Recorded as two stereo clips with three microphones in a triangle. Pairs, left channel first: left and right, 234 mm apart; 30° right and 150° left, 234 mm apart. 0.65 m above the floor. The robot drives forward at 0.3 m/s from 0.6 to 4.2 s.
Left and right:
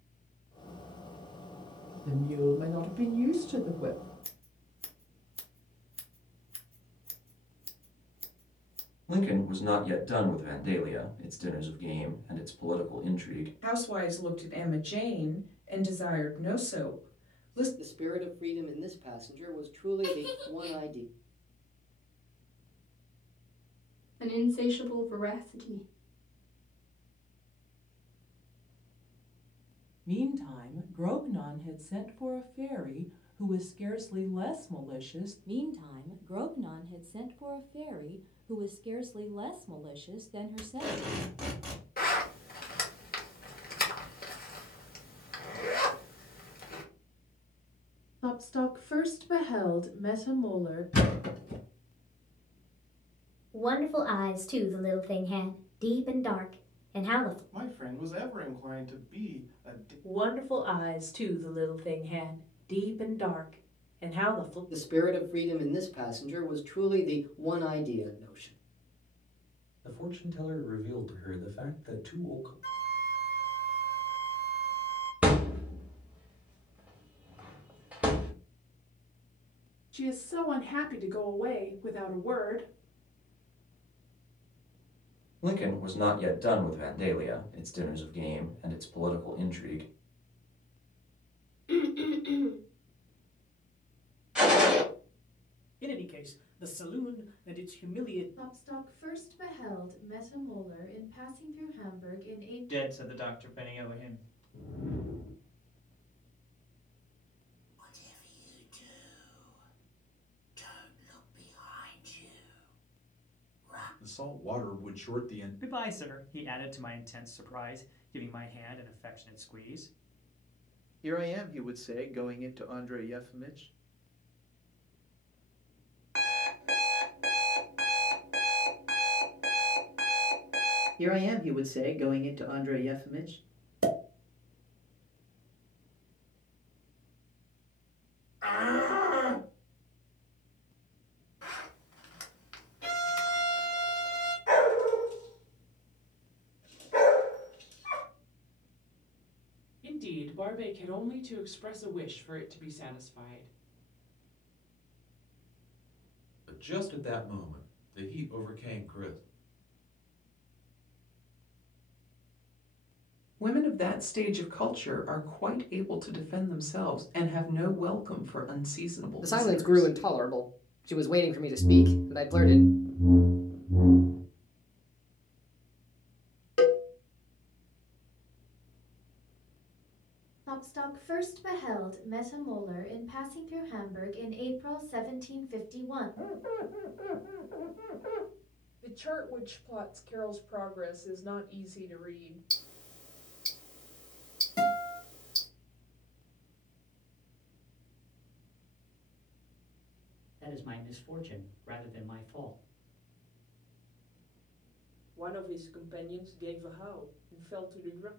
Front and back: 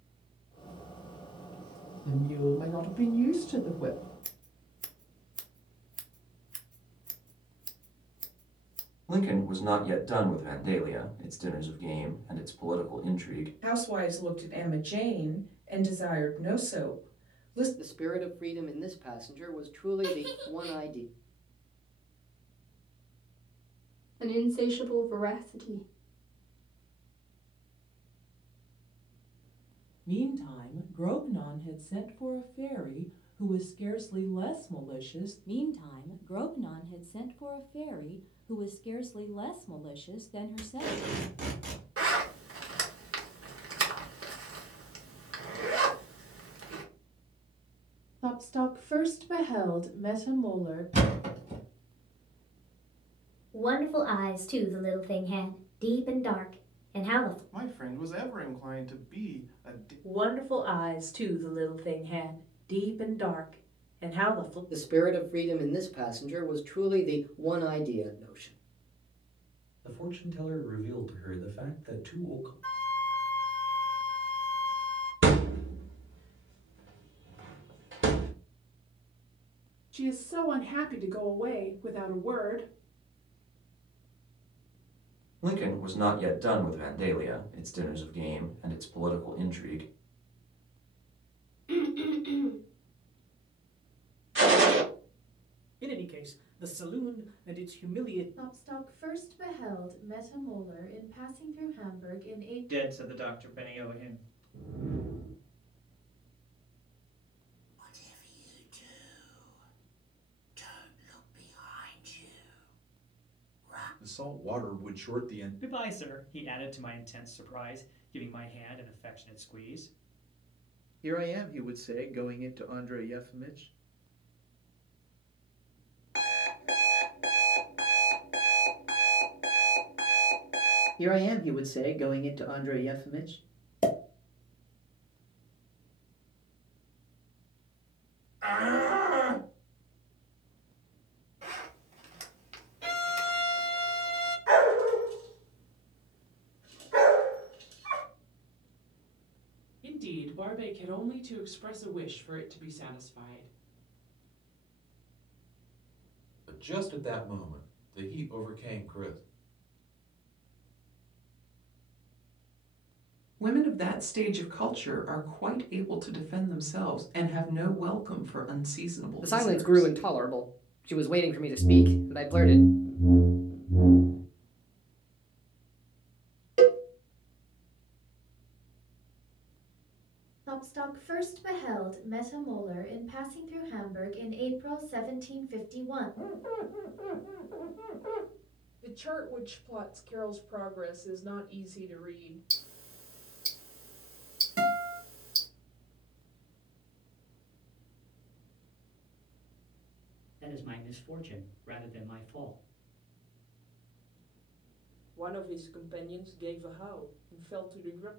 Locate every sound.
2.0 s a woman speaking: 80° right, 1.1 m; by 4.0 s 130° right, 1.2 m
4.2 s scissors: 150° right, 0.6 m
9.1 s a man speaking: 80° left, 2 m
13.6 s a woman speaking: 100° left, 2 m
17.8 s a man speaking: 130° right, 0.7 m
20.0 s a giggle: 140° left, 1.9 m
24.2 s a woman speaking: 85° left, 1.6 m
30.1 s a woman speaking: 5° right, 1.0 m
35.5 s a woman speaking: 60° right, 0.6 m
40.6 s tape being pulled: 175° right, 1.8 m
42.0 s a zipper: 135° left, 0.9 m
48.2 s a woman speaking: 100° left, 1.2 m
50.9 s a thud: 90° left, 1.9 m
53.5 s a woman speaking: 40° left, 1.0 m
57.5 s a man speaking: 125° right, 1.3 m
60.0 s a woman speaking: 145° left, 1.6 m
64.7 s a man speaking: 130° left, 1.3 m
69.8 s a man speaking: 120° left, 2.5 m
72.6 s a flute: 50° left, 0.7 m
75.2 s a thud: 175° right, 1.0 m
79.9 s a woman speaking: 95° left, 1.2 m
85.4 s a man speaking: 135° left, 2 m
91.7 s throat clearing: 120° left, 1.6 m
94.3 s a gunshot: 175° right, 1.7 m
95.8 s a man speaking: 130° left, 1.1 m
98.4 s a woman speaking: 110° left, 2.5 m
102.7 s a man speaking: 135° left, 1.6 m
104.5 s a whoosh: 120° left, 1.0 m
107.8 s whispering: 160° left, 1.8 m
114.0 s a man speaking: 135° left, 1.3 m
115.6 s a man speaking: 15° left, 0.8 m
121.0 s a man speaking: straight behind, 0.7 m
126.2 s an alarm clock: 70° right, 0.7 m
131.0 s a man speaking: 90° right, 0.6 m
133.8 s a pop: 85° right, 0.7 m
138.4 s a shout: 120° left, 2.5 m
141.4 s a zipper: 90° left, 1.0 m
142.8 s a violin: 115° left, 2.5 m
144.5 s a dog barking: 145° left, 0.7 m
149.8 s a woman speaking: 125° left, 1.6 m
156.5 s a man speaking: 80° left, 1.7 m
163.4 s a woman speaking: 130° left, 1.5 m
169.2 s a man speaking: 40° left, 0.6 m
171.6 s a whoosh: 35° right, 0.9 m
176.6 s a cowbell: 95° left, 1.0 m
180.5 s a woman speaking: 125° left, 2 m
186.2 s a squeak: 35° left, 0.8 m
188.8 s a woman speaking: 115° left, 2 m
192.5 s ticking: 175° left, 0.8 m
194.6 s a guitar: 160° left, 1.4 m
200.4 s a man speaking: 125° left, 2.5 m
205.2 s a woman speaking: 155° right, 1.0 m